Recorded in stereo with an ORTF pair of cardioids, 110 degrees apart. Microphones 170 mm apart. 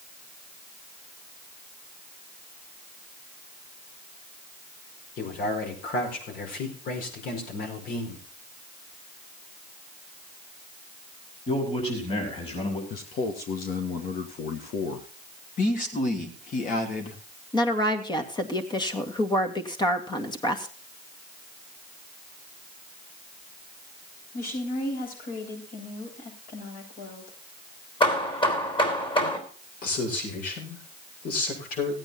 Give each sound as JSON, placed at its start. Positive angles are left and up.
{"t": 5.2, "sound": "a man speaking", "azimuth_deg": 65, "distance_m": 5.0}
{"t": 11.5, "sound": "a man speaking", "azimuth_deg": 35, "distance_m": 5.5}
{"t": 12.9, "sound": "a man speaking", "azimuth_deg": 70, "distance_m": 1.9}
{"t": 15.6, "sound": "a man speaking", "azimuth_deg": 55, "distance_m": 3.0}
{"t": 17.5, "sound": "a woman speaking", "azimuth_deg": 25, "distance_m": 2.0}
{"t": 24.3, "sound": "a woman speaking", "azimuth_deg": 60, "distance_m": 7.5}
{"t": 28.0, "sound": "hammering", "azimuth_deg": 30, "distance_m": 3.5}
{"t": 29.8, "sound": "a man speaking", "azimuth_deg": 65, "distance_m": 6.5}